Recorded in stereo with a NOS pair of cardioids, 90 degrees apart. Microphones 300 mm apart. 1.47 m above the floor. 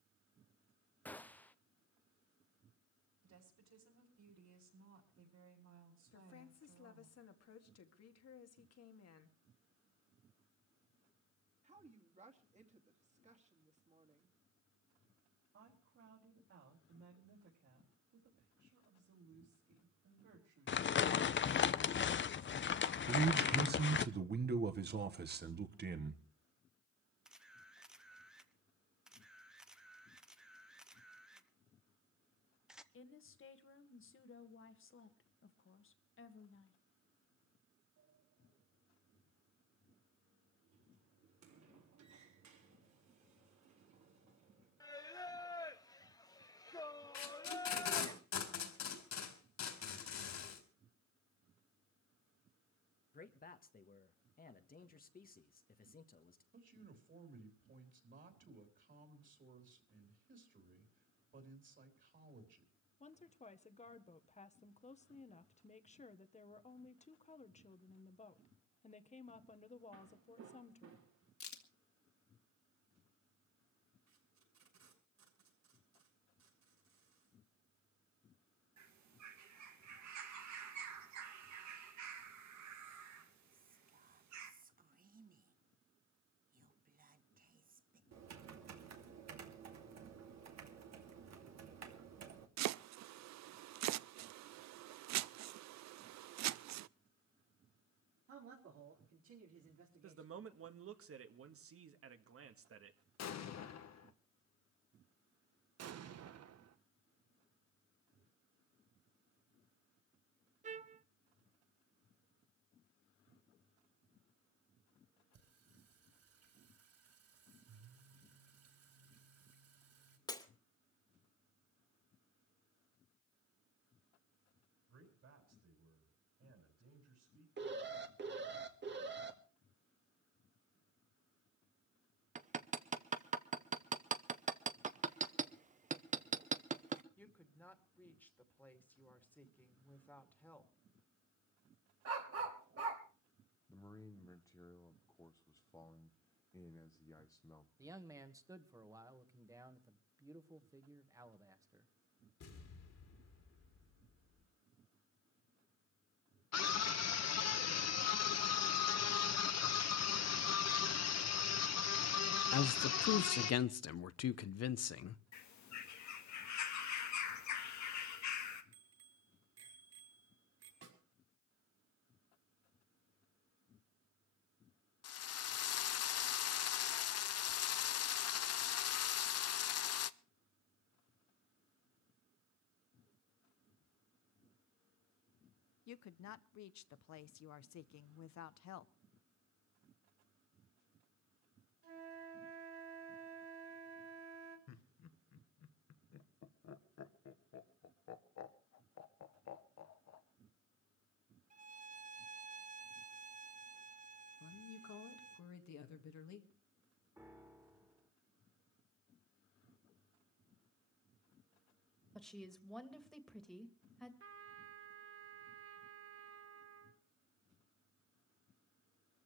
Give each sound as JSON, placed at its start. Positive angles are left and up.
{"t": 1.1, "sound": "a gunshot", "azimuth_deg": 5, "distance_m": 0.5}
{"t": 3.2, "sound": "a woman speaking", "azimuth_deg": -60, "distance_m": 6.5}
{"t": 6.1, "sound": "a woman speaking", "azimuth_deg": 55, "distance_m": 2.0}
{"t": 11.6, "sound": "a woman speaking", "azimuth_deg": -25, "distance_m": 2.5}
{"t": 15.5, "sound": "a woman speaking", "azimuth_deg": -60, "distance_m": 5.0}
{"t": 20.7, "sound": "crumpling", "azimuth_deg": 40, "distance_m": 0.7}
{"t": 23.1, "sound": "a man speaking", "azimuth_deg": -35, "distance_m": 1.5}
{"t": 27.2, "sound": "a camera shutter", "azimuth_deg": -5, "distance_m": 0.9}
{"t": 32.9, "sound": "a woman speaking", "azimuth_deg": 45, "distance_m": 1.8}
{"t": 38.0, "sound": "a sliding door", "azimuth_deg": -65, "distance_m": 4.0}
{"t": 44.8, "sound": "singing", "azimuth_deg": 10, "distance_m": 0.8}
{"t": 47.1, "sound": "tape being pulled", "azimuth_deg": 70, "distance_m": 4.0}
{"t": 53.1, "sound": "a man speaking", "azimuth_deg": 30, "distance_m": 1.3}
{"t": 56.5, "sound": "a man speaking", "azimuth_deg": -40, "distance_m": 3.5}
{"t": 63.0, "sound": "a woman speaking", "azimuth_deg": 25, "distance_m": 1.3}
{"t": 69.9, "sound": "footsteps", "azimuth_deg": -65, "distance_m": 6.5}
{"t": 71.4, "sound": "a crack", "azimuth_deg": 50, "distance_m": 2.5}
{"t": 74.1, "sound": "tape being pulled", "azimuth_deg": -60, "distance_m": 7.0}
{"t": 78.8, "sound": "a bird", "azimuth_deg": -70, "distance_m": 2.0}
{"t": 83.5, "sound": "whispering", "azimuth_deg": -30, "distance_m": 1.4}
{"t": 88.1, "sound": "typing on a keyboard", "azimuth_deg": -60, "distance_m": 2.5}
{"t": 92.6, "sound": "chopping", "azimuth_deg": -65, "distance_m": 0.5}
{"t": 98.3, "sound": "a man speaking", "azimuth_deg": -70, "distance_m": 5.0}
{"t": 100.0, "sound": "a man speaking", "azimuth_deg": -50, "distance_m": 1.7}
{"t": 103.2, "sound": "an explosion", "azimuth_deg": 60, "distance_m": 1.3}
{"t": 105.8, "sound": "an explosion", "azimuth_deg": -55, "distance_m": 1.1}
{"t": 110.6, "sound": "a trumpet", "azimuth_deg": -25, "distance_m": 0.6}
{"t": 115.3, "sound": "singing", "azimuth_deg": -60, "distance_m": 7.5}
{"t": 120.3, "sound": "breaking glass", "azimuth_deg": 15, "distance_m": 2.5}
{"t": 124.9, "sound": "a man speaking", "azimuth_deg": -50, "distance_m": 5.5}
{"t": 127.6, "sound": "an alarm", "azimuth_deg": -35, "distance_m": 1.9}
{"t": 132.3, "sound": "hammering", "azimuth_deg": -25, "distance_m": 0.8}
{"t": 137.2, "sound": "a woman speaking", "azimuth_deg": 5, "distance_m": 2.5}
{"t": 142.1, "sound": "a dog barking", "azimuth_deg": -55, "distance_m": 3.5}
{"t": 143.7, "sound": "a man speaking", "azimuth_deg": 10, "distance_m": 1.2}
{"t": 147.8, "sound": "a man speaking", "azimuth_deg": -10, "distance_m": 1.7}
{"t": 152.4, "sound": "an explosion", "azimuth_deg": 60, "distance_m": 3.0}
{"t": 156.5, "sound": "a scream", "azimuth_deg": 60, "distance_m": 1.9}
{"t": 162.5, "sound": "a man speaking", "azimuth_deg": 55, "distance_m": 0.8}
{"t": 165.3, "sound": "a bird", "azimuth_deg": 70, "distance_m": 1.8}
{"t": 168.7, "sound": "a bicycle bell", "azimuth_deg": -55, "distance_m": 7.5}
{"t": 170.8, "sound": "a snare drum", "azimuth_deg": -50, "distance_m": 5.0}
{"t": 175.0, "sound": "a drill", "azimuth_deg": 55, "distance_m": 0.6}
{"t": 185.9, "sound": "a woman speaking", "azimuth_deg": 65, "distance_m": 0.8}
{"t": 191.8, "sound": "a flute", "azimuth_deg": -50, "distance_m": 4.0}
{"t": 194.7, "sound": "laughter", "azimuth_deg": 65, "distance_m": 1.4}
{"t": 201.5, "sound": "a violin", "azimuth_deg": -25, "distance_m": 1.0}
{"t": 204.4, "sound": "a woman speaking", "azimuth_deg": 65, "distance_m": 2.0}
{"t": 207.2, "sound": "a piano", "azimuth_deg": -10, "distance_m": 2.0}
{"t": 212.2, "sound": "a woman speaking", "azimuth_deg": 0, "distance_m": 2.5}
{"t": 214.2, "sound": "a trumpet", "azimuth_deg": -60, "distance_m": 6.0}